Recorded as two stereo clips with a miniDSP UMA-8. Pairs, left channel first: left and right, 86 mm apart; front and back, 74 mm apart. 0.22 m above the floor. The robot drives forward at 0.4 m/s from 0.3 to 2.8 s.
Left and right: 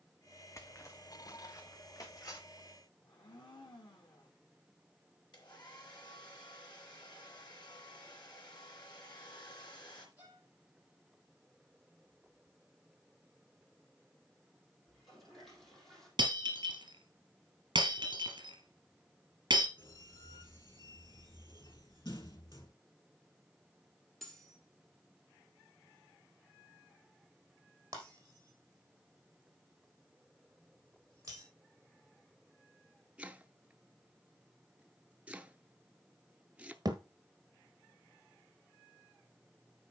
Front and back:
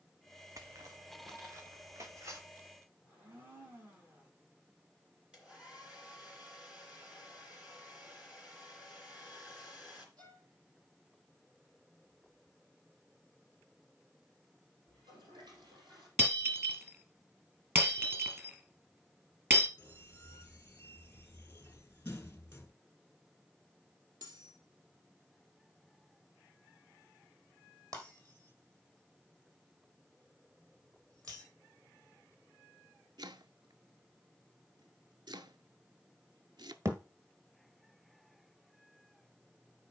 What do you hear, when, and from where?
0.6 s footsteps: 145° left, 1.1 m; by 2.4 s 135° left, 2.5 m
3.0 s a blender: 120° left, 2 m
5.3 s a hair dryer: 105° left, 3 m
10.2 s a violin: 155° right, 5 m
14.9 s a toilet flushing: straight behind, 3.5 m
16.2 s breaking glass: 115° right, 1.8 m
19.8 s a squeak: 60° left, 1.4 m
24.2 s cutlery clinking: 175° left, 2.5 m
27.9 s breaking glass: 140° right, 3 m
33.2 s chopping: 165° right, 0.5 m
36.9 s a thud: 130° right, 1.3 m